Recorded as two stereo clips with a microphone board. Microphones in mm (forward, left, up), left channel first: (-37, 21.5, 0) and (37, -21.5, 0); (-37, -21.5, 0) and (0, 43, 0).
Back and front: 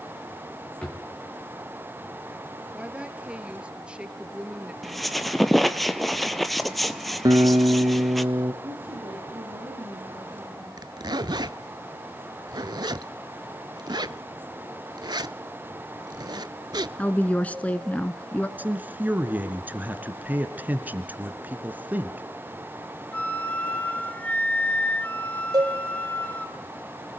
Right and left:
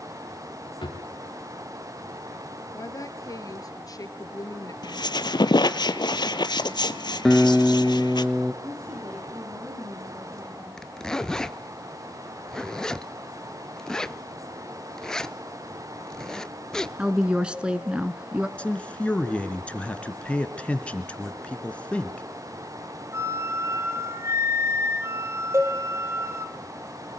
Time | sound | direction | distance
0.8 | a drawer | 130° right | 3 m
2.7 | a woman speaking | 105° right | 1.9 m
4.8 | a squeak | 120° right | 0.8 m
7.2 | a guitar | 40° right | 1.3 m
8.6 | a woman speaking | 5° left | 8 m
10.8 | a zipper | 40° right | 0.5 m
17.0 | a woman speaking | 110° left | 1.1 m
18.6 | a man speaking | 70° right | 1.7 m
23.1 | a flute | 90° left | 1.3 m
25.5 | a cowbell | 10° left | 2 m